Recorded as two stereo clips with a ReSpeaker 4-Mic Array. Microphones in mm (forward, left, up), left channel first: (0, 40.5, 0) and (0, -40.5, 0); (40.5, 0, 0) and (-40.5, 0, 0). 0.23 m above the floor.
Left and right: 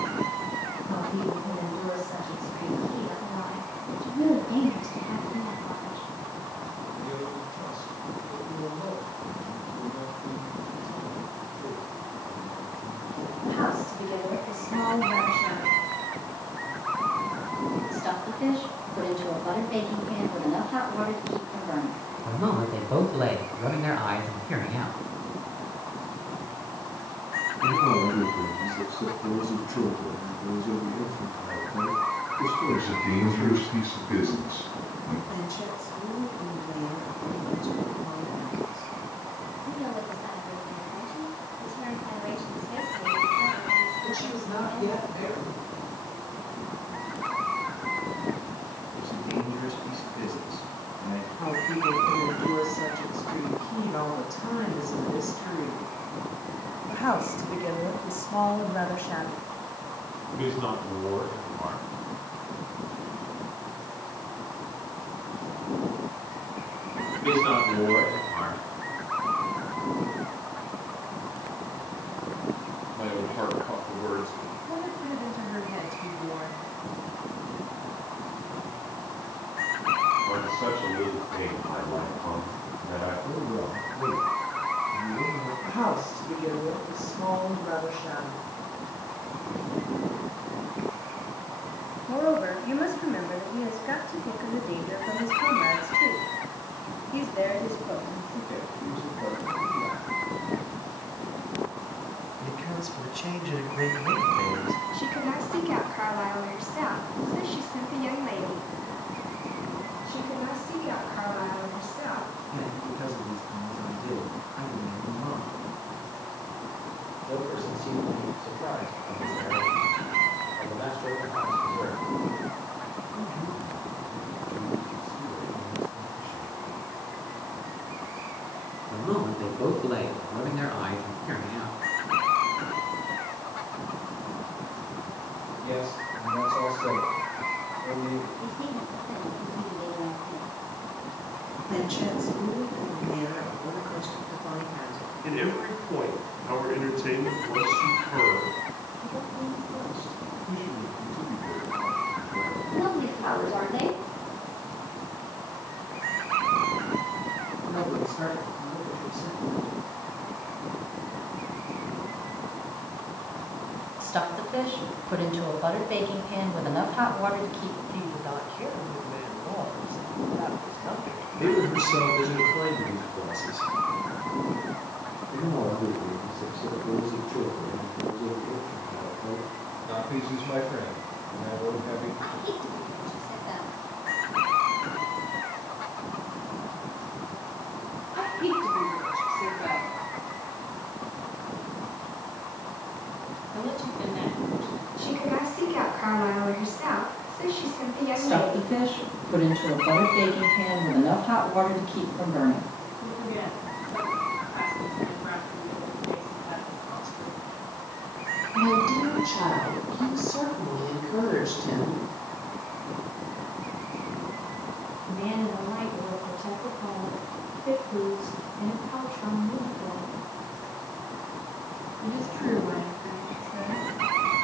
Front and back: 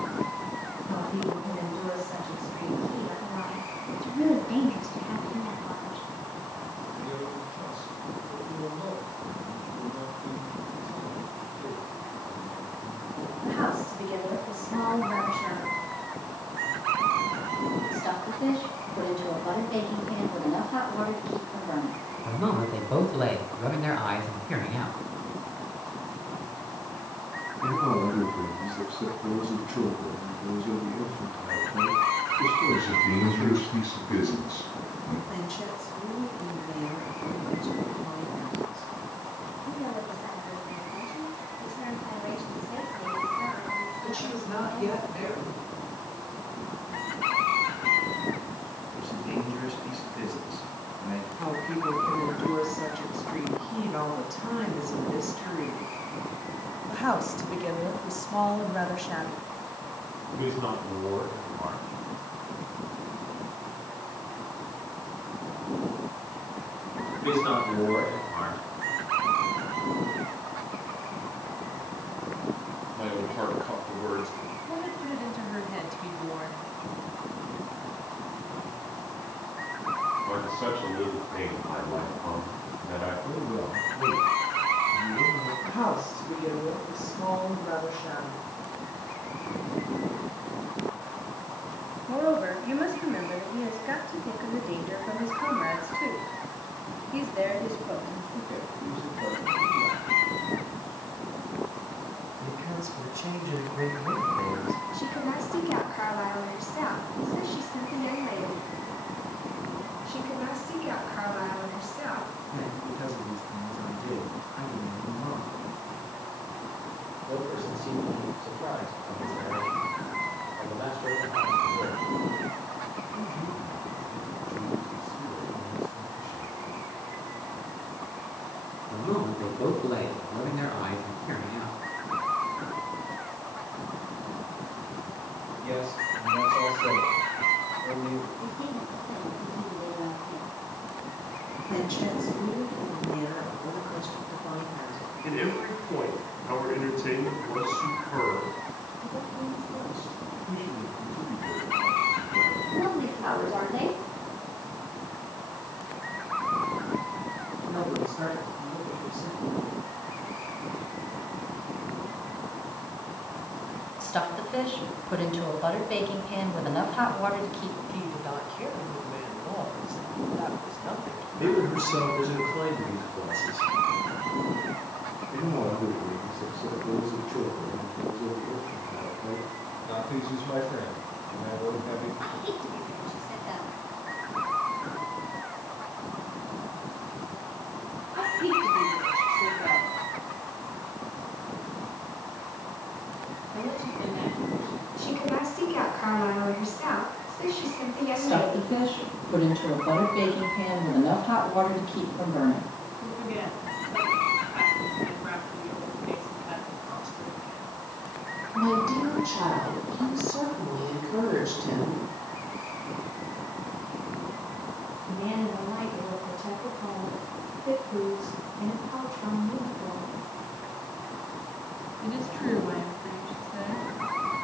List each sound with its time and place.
0.9 s a woman speaking: 50° left, 2 m; by 3.1 s 100° left, 3.5 m
3.2 s a woman speaking: 85° left, 2.5 m
7.0 s a man speaking: 115° left, 3 m
13.4 s a woman speaking: 115° left, 3 m
17.9 s a woman speaking: straight ahead, 4 m
22.2 s a man speaking: 70° right, 1.0 m
27.6 s a man speaking: 110° left, 1.8 m
32.7 s a man speaking: 30° right, 4 m
35.3 s a woman speaking: 85° left, 2 m
39.6 s a woman speaking: 5° left, 3.5 m
44.0 s a woman speaking: 80° left, 3 m
48.9 s a man speaking: 95° left, 2.5 m
51.4 s a woman speaking: 95° left, 2.0 m
56.9 s a woman speaking: 80° left, 1.0 m
60.4 s a man speaking: 170° right, 1.4 m
67.2 s a man speaking: 30° left, 2.5 m
73.0 s a man speaking: 90° left, 1.2 m
74.7 s a woman speaking: 75° right, 1.2 m
80.3 s a man speaking: 70° left, 1.9 m
83.2 s a man speaking: 75° right, 1.5 m
85.6 s a woman speaking: 15° left, 1.9 m
92.1 s a woman speaking: 125° left, 1.1 m
98.0 s a man speaking: 140° left, 4.5 m
102.4 s a man speaking: 175° left, 1.2 m
104.9 s a woman speaking: 15° right, 1.4 m
110.0 s a woman speaking: 95° left, 3.5 m
112.5 s a man speaking: 35° right, 2 m
117.3 s a man speaking: 130° left, 4.5 m
123.1 s a man speaking: 25° right, 3 m
128.9 s a man speaking: 5° right, 2 m
135.6 s a man speaking: 110° left, 3.5 m
138.4 s a woman speaking: 30° right, 4.5 m
141.7 s a woman speaking: 10° right, 3.5 m
145.2 s a man speaking: 15° right, 1.8 m
149.0 s a woman speaking: 25° right, 4 m
150.3 s a man speaking: 45° left, 1.3 m
152.7 s a woman speaking: 125° left, 4.5 m
157.7 s a man speaking: 120° left, 2.5 m
164.0 s a woman speaking: 55° right, 1.2 m
167.9 s a woman speaking: 115° right, 1.0 m
171.4 s a man speaking: 130° left, 2.5 m
175.3 s a man speaking: 115° left, 3 m
179.9 s a man speaking: 20° right, 3 m
182.2 s a woman speaking: 105° left, 2 m
188.1 s a woman speaking: 125° left, 3.5 m
193.5 s a woman speaking: 175° left, 1.4 m
195.0 s a woman speaking: 25° right, 2.5 m
198.2 s a woman speaking: 10° left, 3 m
203.0 s a woman speaking: 100° left, 2 m
208.5 s a woman speaking: 135° left, 4.5 m
215.1 s a woman speaking: 150° left, 2.5 m
222.0 s a woman speaking: 70° right, 1.6 m